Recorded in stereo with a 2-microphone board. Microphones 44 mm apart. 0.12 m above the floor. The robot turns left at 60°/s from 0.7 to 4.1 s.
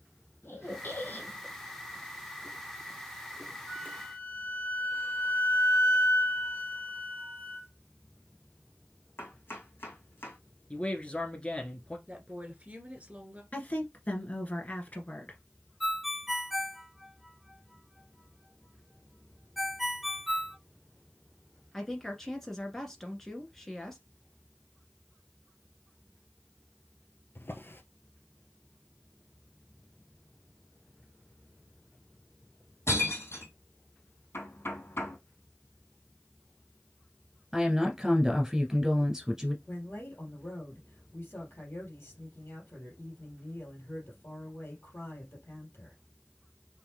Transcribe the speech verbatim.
He waved his arm again and pointed. Let boil a few minutes longer. I think them over afterward. I think our chances are best, don't you? She asked. I am not come to offer you condolence, which you would... When late on the road, we saw coyotes sneaking out for their evening meal and heard the faraway cry of the panther.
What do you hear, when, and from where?
0.4 s a squeak: 75° left, 1.9 m; by 1.6 s 25° left, 1.9 m
3.7 s a flute: 55° left (ahead or behind), 1.7 m; by 7.7 s 65° left (ahead or behind), 1.7 m
9.2 s chopping: 55° left (ahead or behind), 1.9 m
10.7 s a man speaking: 25° left (ahead or behind), 1.6 m
12.1 s a woman speaking: 30° right (ahead or behind), 1.3 m
13.5 s a woman speaking: 35° left (ahead or behind), 1.6 m
15.8 s a ringtone: 5° right (ahead or behind), 0.5 m
21.7 s a woman speaking: 10° left (ahead or behind), 1.6 m
27.4 s a drawer: 55° left (ahead or behind), 1.0 m
32.9 s breaking glass: 75° left (ahead or behind), 2 m
34.3 s knocking: 60° left (ahead or behind), 2.5 m
37.5 s a woman speaking: 10° right (ahead or behind), 1.4 m
39.7 s a woman speaking: 55° left (ahead or behind), 2.5 m